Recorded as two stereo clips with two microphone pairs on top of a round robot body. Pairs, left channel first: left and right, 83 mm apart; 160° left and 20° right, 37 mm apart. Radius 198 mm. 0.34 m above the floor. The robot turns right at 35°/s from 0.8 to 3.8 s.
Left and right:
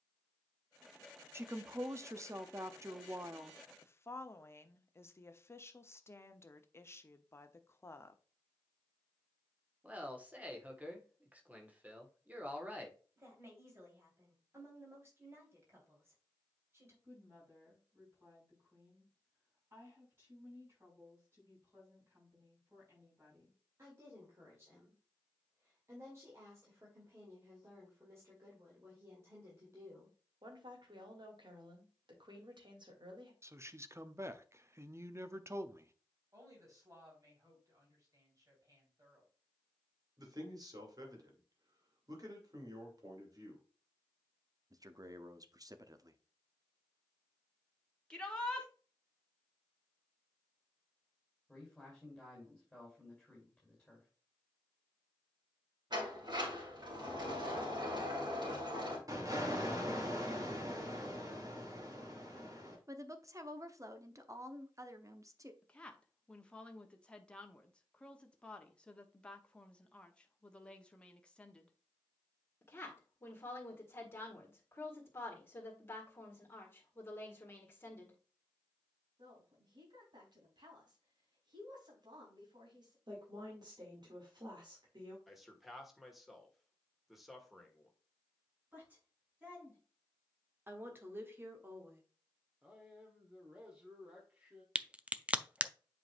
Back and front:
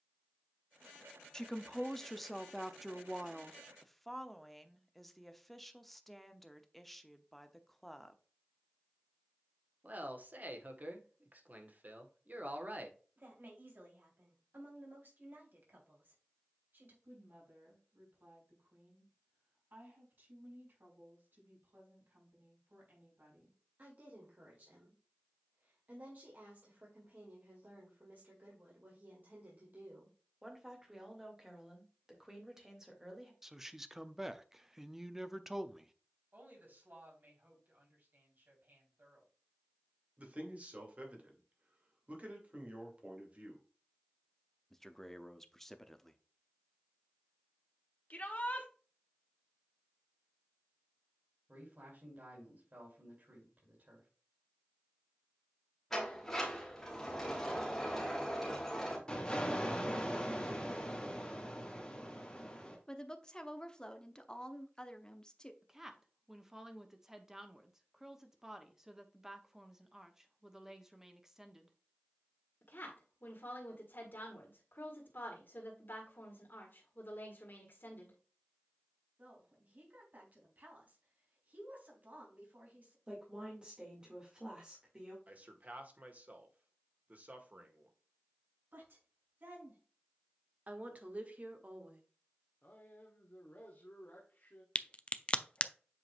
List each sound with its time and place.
1.3 s a woman speaking: 130° right, 0.8 m; by 3.6 s 50° right, 0.8 m
3.8 s a woman speaking: 65° left, 1.1 m
9.8 s a man speaking: 15° right, 1.7 m
13.2 s a woman speaking: 30° right, 3.5 m
17.0 s a woman speaking: 30° right, 5 m
23.8 s a woman speaking: 30° right, 2.5 m
30.4 s a woman speaking: 90° right, 2.5 m
33.4 s a man speaking: 65° right, 0.9 m
36.3 s a woman speaking: 40° right, 4 m
40.2 s a man speaking: 55° right, 2.5 m
44.7 s a man speaking: 110° right, 0.9 m
48.1 s a shout: 145° left, 1.4 m
51.5 s a man speaking: 5° left, 3.5 m
55.9 s a sliding door: 115° right, 3 m
59.1 s an explosion: 130° right, 2.5 m
62.9 s a woman speaking: 130° right, 1.2 m
65.6 s a woman speaking: 35° left, 1.2 m
72.6 s a woman speaking: 140° left, 2 m
79.2 s a woman speaking: 60° right, 3.5 m
83.1 s a woman speaking: 70° right, 2.5 m
85.3 s a man speaking: 5° left, 1.8 m
88.7 s a woman speaking: 20° right, 4.5 m
90.7 s a woman speaking: 25° right, 1.9 m
92.6 s a man speaking: 160° right, 1.6 m
94.8 s a crack: 170° right, 0.7 m